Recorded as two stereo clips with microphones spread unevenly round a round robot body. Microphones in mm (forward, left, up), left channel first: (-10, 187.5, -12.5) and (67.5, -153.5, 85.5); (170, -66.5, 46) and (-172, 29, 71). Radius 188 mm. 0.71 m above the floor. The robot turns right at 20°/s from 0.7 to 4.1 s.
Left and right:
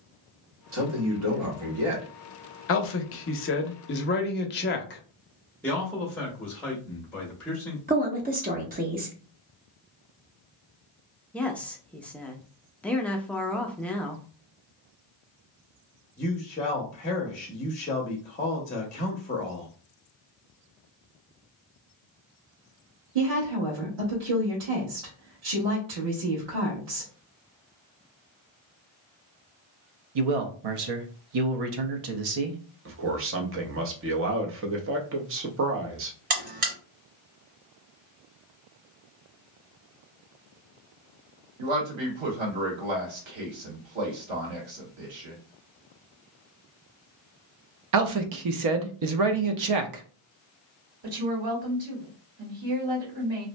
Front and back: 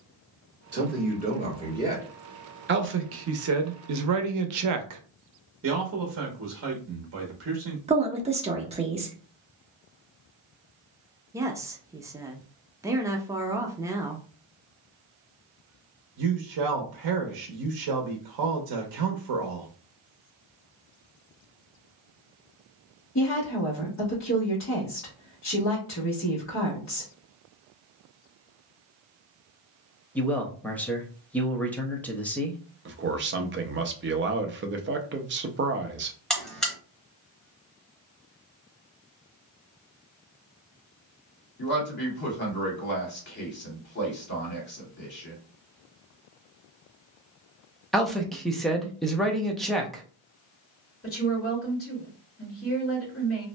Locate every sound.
0.7 s a man speaking: 140° right, 1.5 m; by 2.1 s 110° right, 1.5 m
2.7 s a man speaking: 110° left, 0.6 m; by 5.0 s 135° left, 0.6 m
5.6 s a man speaking: 155° left, 0.8 m
7.9 s a woman speaking: 145° right, 0.7 m
11.3 s a woman speaking: 85° left, 0.5 m
16.2 s a man speaking: 155° left, 0.7 m
23.1 s a woman speaking: 65° right, 1.1 m
30.1 s a man speaking: 100° right, 0.7 m
32.9 s a man speaking: 140° right, 0.6 m
36.3 s a buzzer: 110° right, 0.6 m
41.6 s a man speaking: 75° right, 1.7 m
47.9 s a man speaking: 100° right, 0.5 m
51.0 s a woman speaking: 75° right, 1.7 m